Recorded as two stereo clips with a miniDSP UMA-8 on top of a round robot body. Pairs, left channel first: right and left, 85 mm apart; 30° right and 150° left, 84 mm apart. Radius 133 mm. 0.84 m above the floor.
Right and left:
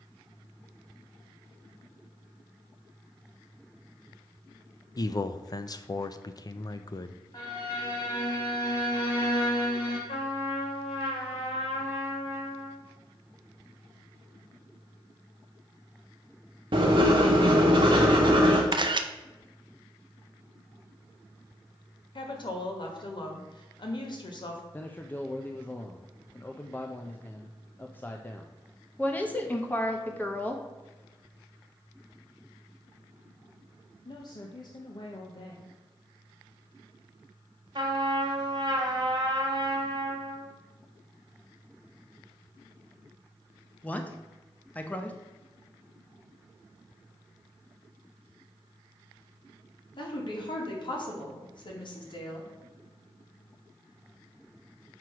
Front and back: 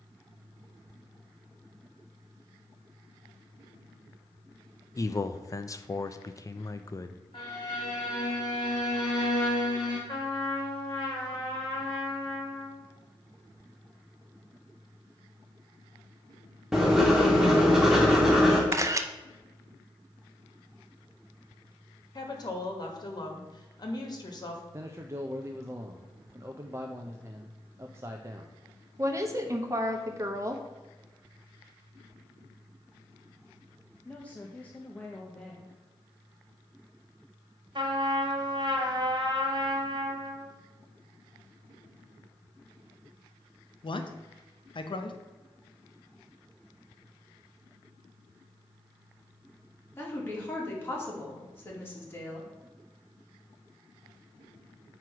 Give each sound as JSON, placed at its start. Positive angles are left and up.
{"t": 5.0, "sound": "a man speaking", "azimuth_deg": -70, "distance_m": 0.6}
{"t": 7.3, "sound": "a violin", "azimuth_deg": -55, "distance_m": 0.7}
{"t": 10.1, "sound": "a trumpet", "azimuth_deg": -90, "distance_m": 0.8}
{"t": 16.7, "sound": "writing", "azimuth_deg": 65, "distance_m": 0.5}
{"t": 18.7, "sound": "a camera shutter", "azimuth_deg": 100, "distance_m": 0.6}
{"t": 22.1, "sound": "a woman speaking", "azimuth_deg": -70, "distance_m": 1.5}
{"t": 24.7, "sound": "a man speaking", "azimuth_deg": -155, "distance_m": 0.6}
{"t": 29.0, "sound": "a woman speaking", "azimuth_deg": -160, "distance_m": 1.2}
{"t": 34.0, "sound": "a woman speaking", "azimuth_deg": -105, "distance_m": 1.2}
{"t": 37.8, "sound": "a trumpet", "azimuth_deg": 125, "distance_m": 1.8}
{"t": 43.8, "sound": "a man speaking", "azimuth_deg": -15, "distance_m": 0.8}
{"t": 50.0, "sound": "a woman speaking", "azimuth_deg": -95, "distance_m": 2.0}